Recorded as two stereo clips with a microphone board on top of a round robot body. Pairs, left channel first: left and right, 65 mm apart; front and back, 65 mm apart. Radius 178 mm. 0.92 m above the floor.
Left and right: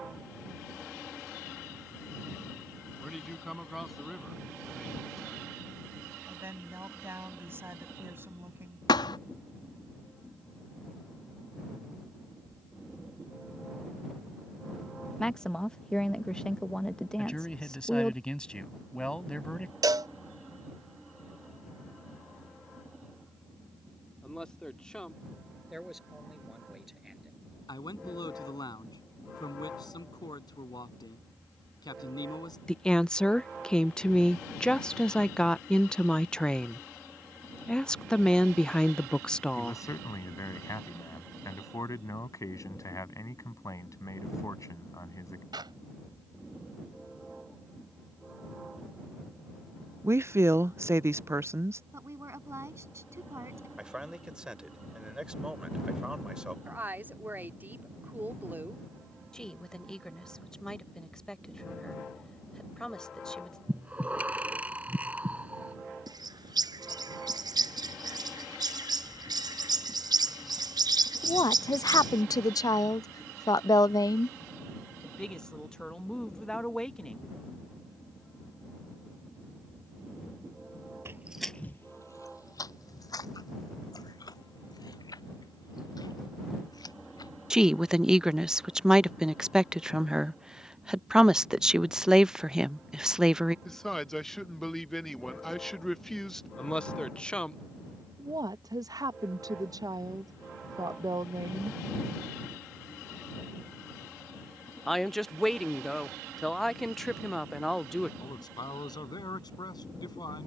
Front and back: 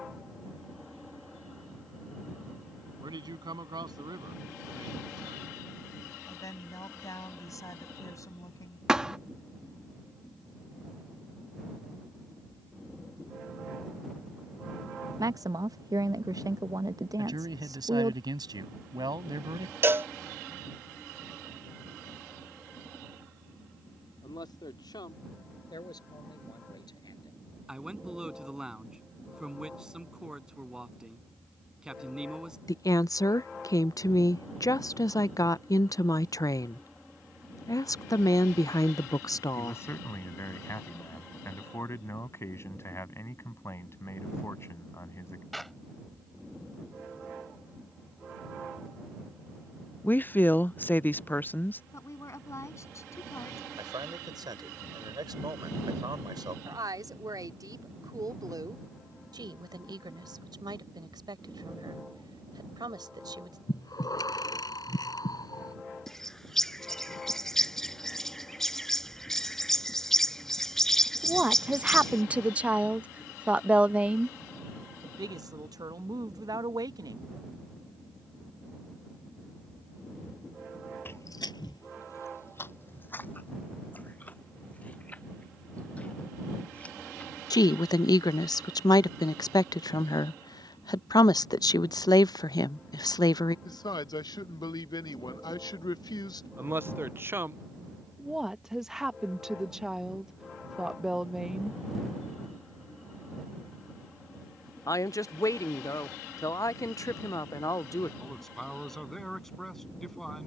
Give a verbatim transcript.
Where did you come across the river? And then knelt down beside the fearsome-looking. Maximov, hearing that Grushenka wanted to dance, the jury had decided squealed against you. Well, their verdict? Unless they're chump. There was only one way to end it. I went below to the lounge, from which some chords were wafting. Captain Nemo was... The answer came to me just as I got into my train. Ask the man behind the bookstall. He was certainly a very happy man, and afforded no occasion to have any complaint made of fortune on his account. We feel, say these persons, but we were obliged to part. I finally consented, and the next moment I found myself... Her eyes were a deep, cool blue. She, with an eagerness which might have been expected from her, had promised that she would... What has happened to the child? Thought Belvane. The biggest little turtle moved without awakening. She, with an eagerness which might have been expected from her, had promised that she would slave for him if slavery... Besides, I shouldn't believe anyone. I should refuse... Unless they're chump. What has happened to the child? Thought Belvane. I am just waiting, though, till I can trip him up, and I'll do it. Bullet sparrows are there expressed, defined.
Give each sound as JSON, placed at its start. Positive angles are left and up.
{"t": 3.0, "sound": "a man speaking", "azimuth_deg": 180}
{"t": 6.3, "sound": "a woman speaking", "azimuth_deg": -35}
{"t": 8.9, "sound": "a thud", "azimuth_deg": 100}
{"t": 15.2, "sound": "a woman speaking", "azimuth_deg": 165}
{"t": 17.2, "sound": "a man speaking", "azimuth_deg": 165}
{"t": 19.8, "sound": "a cowbell", "azimuth_deg": -125}
{"t": 24.2, "sound": "a man speaking", "azimuth_deg": 10}
{"t": 25.7, "sound": "a man speaking", "azimuth_deg": -5}
{"t": 27.7, "sound": "a man speaking", "azimuth_deg": 100}
{"t": 32.7, "sound": "a woman speaking", "azimuth_deg": 15}
{"t": 39.6, "sound": "a man speaking", "azimuth_deg": 55}
{"t": 45.5, "sound": "a clap", "azimuth_deg": -85}
{"t": 50.0, "sound": "a woman speaking", "azimuth_deg": -55}
{"t": 51.9, "sound": "a woman speaking", "azimuth_deg": -45}
{"t": 53.8, "sound": "a man speaking", "azimuth_deg": -170}
{"t": 56.6, "sound": "a woman speaking", "azimuth_deg": -155}
{"t": 59.3, "sound": "a woman speaking", "azimuth_deg": 170}
{"t": 63.7, "sound": "breathing", "azimuth_deg": -20}
{"t": 66.1, "sound": "a bird", "azimuth_deg": -85}
{"t": 71.2, "sound": "a woman speaking", "azimuth_deg": 110}
{"t": 75.0, "sound": "a woman speaking", "azimuth_deg": 170}
{"t": 81.0, "sound": "footsteps", "azimuth_deg": -50}
{"t": 87.5, "sound": "a woman speaking", "azimuth_deg": -10}
{"t": 93.7, "sound": "a man speaking", "azimuth_deg": 5}
{"t": 96.6, "sound": "a man speaking", "azimuth_deg": 155}
{"t": 98.2, "sound": "a woman speaking", "azimuth_deg": -95}
{"t": 104.9, "sound": "a woman speaking", "azimuth_deg": 5}
{"t": 108.2, "sound": "a man speaking", "azimuth_deg": 85}